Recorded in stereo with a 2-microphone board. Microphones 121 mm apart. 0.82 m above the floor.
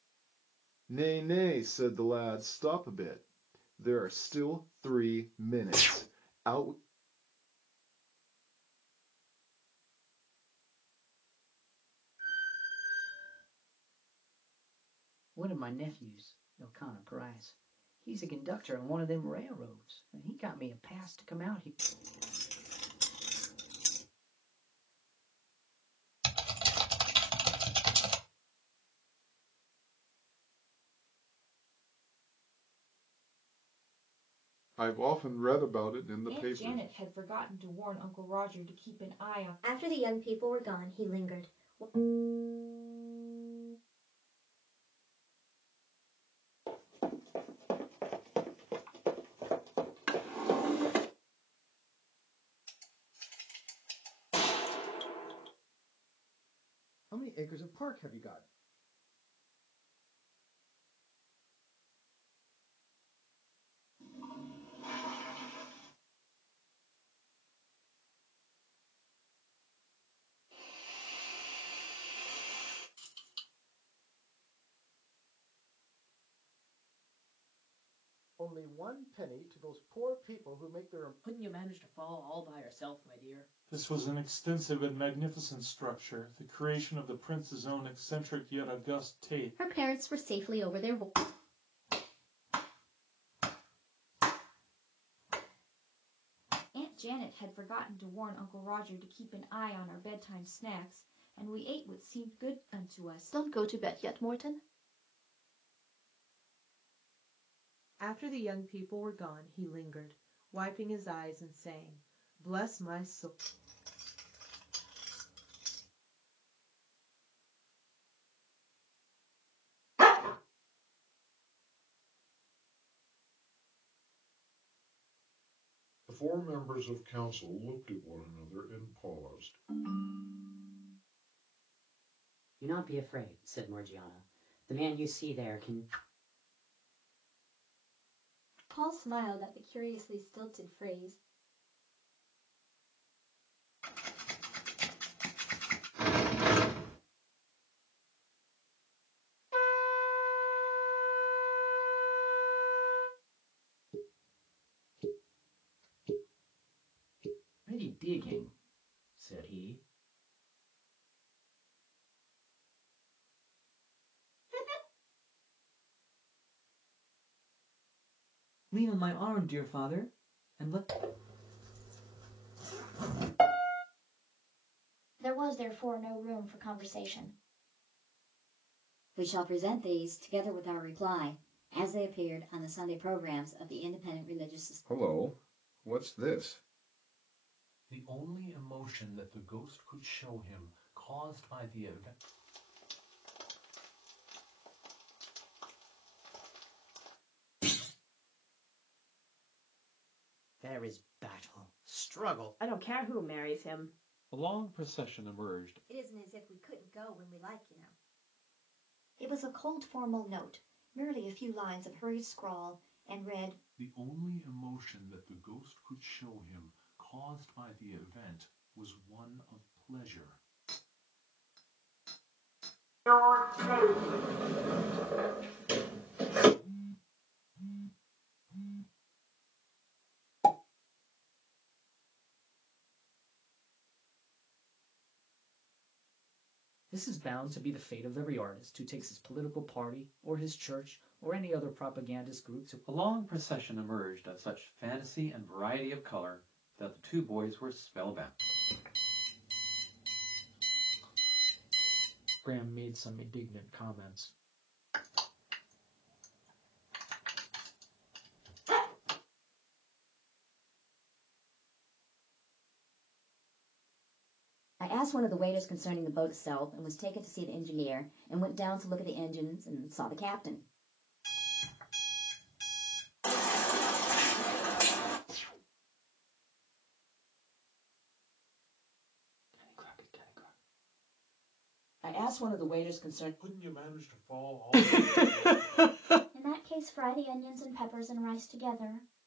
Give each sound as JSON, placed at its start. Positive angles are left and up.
{"t": 0.9, "sound": "a man speaking", "side_deg": -20, "distance_m": 0.6}
{"t": 5.7, "sound": "a gunshot", "side_deg": -15, "distance_m": 1.8}
{"t": 12.2, "sound": "a squeak", "side_deg": 70, "distance_m": 1.5}
{"t": 15.4, "sound": "a man speaking", "side_deg": -5, "distance_m": 1.1}
{"t": 21.8, "sound": "keys jangling", "side_deg": 75, "distance_m": 0.5}
{"t": 26.2, "sound": "typing on a keyboard", "side_deg": -50, "distance_m": 0.6}
{"t": 34.8, "sound": "a man speaking", "side_deg": 5, "distance_m": 0.5}
{"t": 36.3, "sound": "a woman speaking", "side_deg": -50, "distance_m": 1.1}
{"t": 39.6, "sound": "a woman speaking", "side_deg": -35, "distance_m": 1.6}
{"t": 41.9, "sound": "a guitar", "side_deg": -50, "distance_m": 1.6}
{"t": 46.7, "sound": "running footsteps", "side_deg": 40, "distance_m": 1.4}
{"t": 50.1, "sound": "a drawer", "side_deg": -15, "distance_m": 1.6}
{"t": 52.7, "sound": "scissors", "side_deg": 15, "distance_m": 0.8}
{"t": 54.3, "sound": "a gunshot", "side_deg": 55, "distance_m": 0.6}
{"t": 57.1, "sound": "a man speaking", "side_deg": 35, "distance_m": 0.5}
{"t": 64.0, "sound": "a toilet flushing", "side_deg": 15, "distance_m": 1.5}
{"t": 70.5, "sound": "a hiss", "side_deg": -40, "distance_m": 0.9}
{"t": 73.0, "sound": "keys jangling", "side_deg": -40, "distance_m": 1.2}
{"t": 78.4, "sound": "a man speaking", "side_deg": -35, "distance_m": 0.8}
{"t": 81.2, "sound": "a man speaking", "side_deg": -5, "distance_m": 1.0}
{"t": 83.7, "sound": "a man speaking", "side_deg": -45, "distance_m": 1.1}
{"t": 89.6, "sound": "a woman speaking", "side_deg": -20, "distance_m": 0.6}
{"t": 91.2, "sound": "a clap", "side_deg": -15, "distance_m": 2.0}
{"t": 96.7, "sound": "a woman speaking", "side_deg": 35, "distance_m": 1.2}
{"t": 103.3, "sound": "a woman speaking", "side_deg": 5, "distance_m": 0.6}
{"t": 108.0, "sound": "a woman speaking", "side_deg": -5, "distance_m": 0.6}
{"t": 113.4, "sound": "keys jangling", "side_deg": -5, "distance_m": 1.6}
{"t": 120.0, "sound": "a dog barking", "side_deg": -25, "distance_m": 1.7}
{"t": 126.1, "sound": "a man speaking", "side_deg": -15, "distance_m": 2.0}
{"t": 129.7, "sound": "a ringtone", "side_deg": -10, "distance_m": 1.9}
{"t": 132.6, "sound": "a man speaking", "side_deg": -20, "distance_m": 2.0}
{"t": 135.9, "sound": "a whoosh", "side_deg": -10, "distance_m": 1.1}
{"t": 138.7, "sound": "a woman speaking", "side_deg": -35, "distance_m": 1.4}
{"t": 143.8, "sound": "scissors", "side_deg": 15, "distance_m": 0.6}
{"t": 146.0, "sound": "a rattle", "side_deg": -20, "distance_m": 2.0}
{"t": 149.5, "sound": "a trumpet", "side_deg": 85, "distance_m": 0.8}
{"t": 153.9, "sound": "a pop", "side_deg": -55, "distance_m": 0.9}
{"t": 157.7, "sound": "a man speaking", "side_deg": -10, "distance_m": 2.0}
{"t": 164.5, "sound": "a giggle", "side_deg": -20, "distance_m": 2.0}
{"t": 168.7, "sound": "a man speaking", "side_deg": 20, "distance_m": 0.8}
{"t": 170.9, "sound": "a zipper", "side_deg": -35, "distance_m": 0.9}
{"t": 173.4, "sound": "a piano", "side_deg": 10, "distance_m": 0.9}
{"t": 175.2, "sound": "a woman speaking", "side_deg": -10, "distance_m": 2.0}
{"t": 179.2, "sound": "a woman speaking", "side_deg": -65, "distance_m": 1.5}
{"t": 184.9, "sound": "a man speaking", "side_deg": -5, "distance_m": 0.7}
{"t": 187.9, "sound": "a man speaking", "side_deg": -45, "distance_m": 1.7}
{"t": 192.2, "sound": "frying", "side_deg": 55, "distance_m": 1.2}
{"t": 197.6, "sound": "a clunk", "side_deg": 15, "distance_m": 0.8}
{"t": 200.6, "sound": "a man speaking", "side_deg": 0, "distance_m": 0.6}
{"t": 202.6, "sound": "a woman speaking", "side_deg": 20, "distance_m": 0.6}
{"t": 204.3, "sound": "a man speaking", "side_deg": 55, "distance_m": 0.5}
{"t": 205.9, "sound": "a woman speaking", "side_deg": 0, "distance_m": 1.8}
{"t": 209.2, "sound": "a woman speaking", "side_deg": -60, "distance_m": 1.2}
{"t": 213.8, "sound": "a man speaking", "side_deg": -60, "distance_m": 1.2}
{"t": 220.7, "sound": "a clink", "side_deg": 5, "distance_m": 0.9}
{"t": 223.1, "sound": "a sliding door", "side_deg": -10, "distance_m": 0.6}
{"t": 226.6, "sound": "a phone buzzing", "side_deg": -15, "distance_m": 2.0}
{"t": 230.4, "sound": "a pop", "side_deg": 30, "distance_m": 0.9}
{"t": 236.9, "sound": "a man speaking", "side_deg": -5, "distance_m": 0.7}
{"t": 242.9, "sound": "a man speaking", "side_deg": -25, "distance_m": 1.1}
{"t": 248.4, "sound": "an alarm clock", "side_deg": 35, "distance_m": 0.9}
{"t": 252.4, "sound": "a man speaking", "side_deg": -40, "distance_m": 0.8}
{"t": 254.9, "sound": "crushing", "side_deg": -55, "distance_m": 1.8}
{"t": 258.7, "sound": "a dog barking", "side_deg": -65, "distance_m": 1.0}
{"t": 264.8, "sound": "a woman speaking", "side_deg": 20, "distance_m": 0.7}
{"t": 271.2, "sound": "an alarm clock", "side_deg": 30, "distance_m": 1.4}
{"t": 273.2, "sound": "a baby crying", "side_deg": 20, "distance_m": 0.9}
{"t": 275.3, "sound": "a gunshot", "side_deg": 30, "distance_m": 1.0}
{"t": 279.5, "sound": "whispering", "side_deg": -40, "distance_m": 1.1}
{"t": 282.0, "sound": "a woman speaking", "side_deg": 50, "distance_m": 1.5}
{"t": 283.4, "sound": "a man speaking", "side_deg": 65, "distance_m": 1.5}
{"t": 284.7, "sound": "a giggle", "side_deg": 25, "distance_m": 0.5}
{"t": 286.3, "sound": "a woman speaking", "side_deg": -25, "distance_m": 1.8}